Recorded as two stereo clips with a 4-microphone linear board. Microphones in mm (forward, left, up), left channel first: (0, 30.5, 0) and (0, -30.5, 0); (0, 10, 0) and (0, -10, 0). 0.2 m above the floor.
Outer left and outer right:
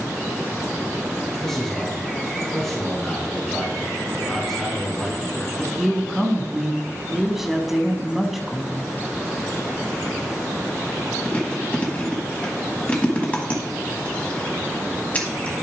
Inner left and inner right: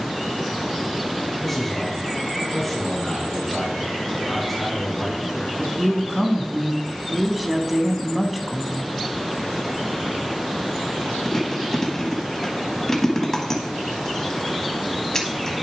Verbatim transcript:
This is a personal matter, private, outside of the white church. You come, we, you said they have much going on.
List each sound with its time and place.
1.4 s a man speaking: 10° left (ahead or behind), 2 m
5.6 s a woman speaking: 5° right (ahead or behind), 1.2 m
11.2 s chewing: 25° left (ahead or behind), 1.5 m